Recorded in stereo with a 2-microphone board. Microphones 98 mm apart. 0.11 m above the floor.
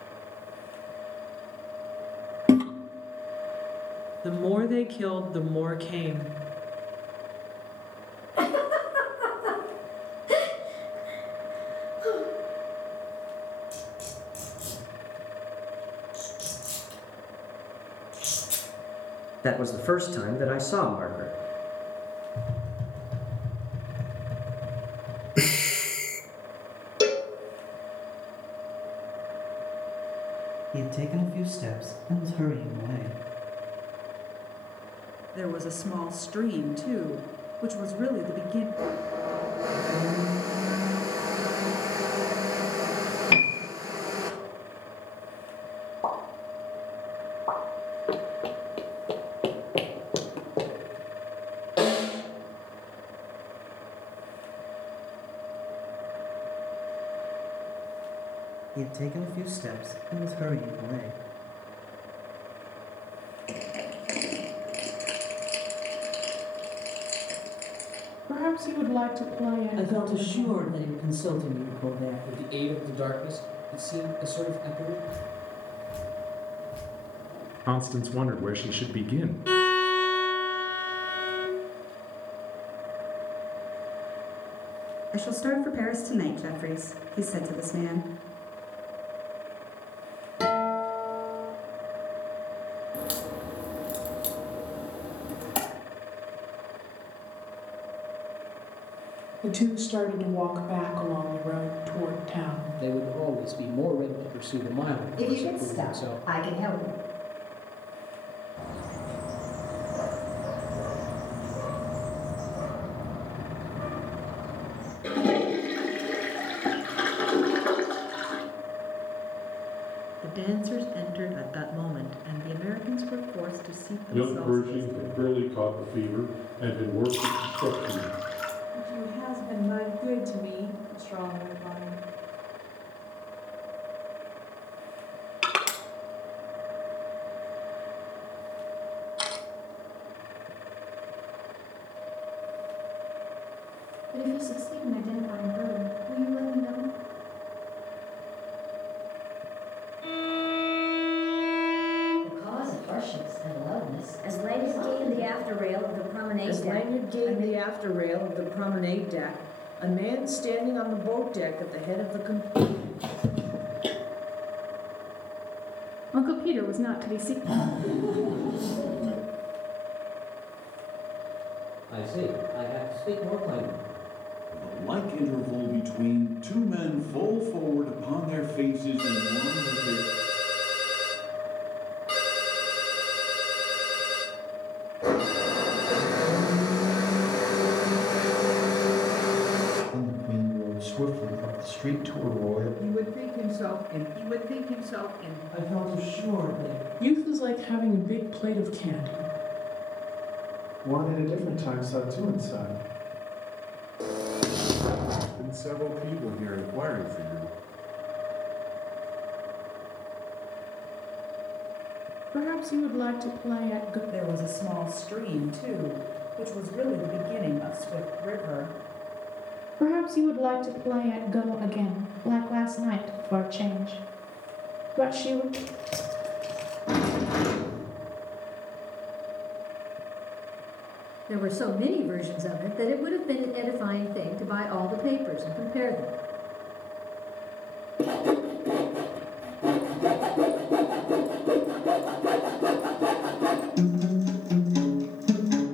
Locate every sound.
2.5 s a toilet flushing: 35° right (ahead or behind), 0.6 m
4.2 s a woman speaking: 5° left (ahead or behind), 1.1 m
8.3 s a giggle: 65° left (ahead or behind), 4 m
13.7 s cutlery clinking: 80° left, 5 m
19.4 s a man speaking: 30° left (ahead or behind), 1.3 m
22.4 s tapping: 60° left (ahead or behind), 3.5 m
25.4 s breathing: 5° left (ahead or behind), 1.0 m
27.0 s a cowbell: 45° right (ahead or behind), 2 m
30.7 s a man speaking: 15° right (ahead or behind), 2.5 m
35.4 s a woman speaking: centre (ahead or behind), 1.0 m
38.8 s a blender: 40° right (ahead or behind), 1.1 m
43.3 s a piano: 70° left (ahead or behind), 0.6 m
46.0 s a pop: 75° left (ahead or behind), 3 m
48.1 s running footsteps: 70° left (ahead or behind), 0.7 m; by 50.7 s 80° left, 1.9 m
51.8 s a snare drum: 55° left (ahead or behind), 4 m
58.8 s a man speaking: 25° right (ahead or behind), 1.4 m
63.5 s crushing: 25° left (ahead or behind), 2 m
68.3 s a woman speaking: 40° right (ahead or behind), 2 m
69.8 s a woman speaking: 50° left (ahead or behind), 3 m
72.2 s a man speaking: 50° right (ahead or behind), 2.5 m
75.1 s dripping: 60° left (ahead or behind), 3.5 m
77.7 s a man speaking: 20° right (ahead or behind), 1.1 m
79.5 s a violin: 20° left (ahead or behind), 1.0 m
85.1 s a woman speaking: 25° left (ahead or behind), 1.3 m
90.4 s a guitar: 15° right (ahead or behind), 2.5 m
92.9 s a crack: 15° right (ahead or behind), 1.9 m
99.4 s a woman speaking: centre (ahead or behind), 2.5 m
102.8 s a man speaking: 55° left (ahead or behind), 1.8 m
105.2 s a woman speaking: 75° left (ahead or behind), 5 m
108.6 s a bird: 50° left (ahead or behind), 5 m
115.0 s a toilet flushing: 15° left (ahead or behind), 1.6 m
120.2 s a woman speaking: 20° right (ahead or behind), 1.1 m
124.1 s a man speaking: 60° left (ahead or behind), 3.5 m
127.0 s a splash: 5° left (ahead or behind), 1.5 m
128.7 s a woman speaking: 35° left (ahead or behind), 3.5 m
135.4 s crushing: 10° right (ahead or behind), 1.7 m
139.2 s a camera shutter: 55° right (ahead or behind), 1.1 m
144.1 s a woman speaking: 30° right (ahead or behind), 1.9 m
150.0 s a violin: 55° left (ahead or behind), 4.5 m
152.2 s a woman speaking: 75° left (ahead or behind), 4.5 m
154.2 s a woman speaking: 30° right (ahead or behind), 1.9 m
156.4 s a woman speaking: 40° left (ahead or behind), 1.4 m
162.6 s a thud: 15° right (ahead or behind), 1.2 m
166.1 s a woman speaking: 20° right (ahead or behind), 1.2 m
167.4 s laughter: 60° left (ahead or behind), 3.5 m
171.9 s a man speaking: 50° left (ahead or behind), 6 m
174.5 s a man speaking: 25° left (ahead or behind), 3 m
179.0 s a ringtone: 85° left, 5 m
185.0 s a blender: 45° left (ahead or behind), 2 m
189.9 s a man speaking: 5° left (ahead or behind), 3 m
192.8 s a man speaking: 35° right (ahead or behind), 1.3 m
194.2 s a man speaking: 10° right (ahead or behind), 1.8 m
195.5 s a woman speaking: 80° left, 4.5 m
197.0 s a woman speaking: 30° left (ahead or behind), 1.8 m
200.8 s a man speaking: 70° left (ahead or behind), 5 m
204.0 s an explosion: 50° right (ahead or behind), 0.9 m
205.4 s a man speaking: 30° right (ahead or behind), 1.6 m
212.3 s a woman speaking: 40° left (ahead or behind), 1.4 m
214.1 s a woman speaking: 20° left (ahead or behind), 2.5 m
219.8 s a woman speaking: 5° right (ahead or behind), 1.7 m
225.5 s tearing paper: 5° left (ahead or behind), 2.0 m
226.9 s a rattle: 35° left (ahead or behind), 3 m
231.3 s a woman speaking: 30° right (ahead or behind), 1.2 m
238.0 s sawing: 20° right (ahead or behind), 2 m
243.8 s a guitar: 35° right (ahead or behind), 3 m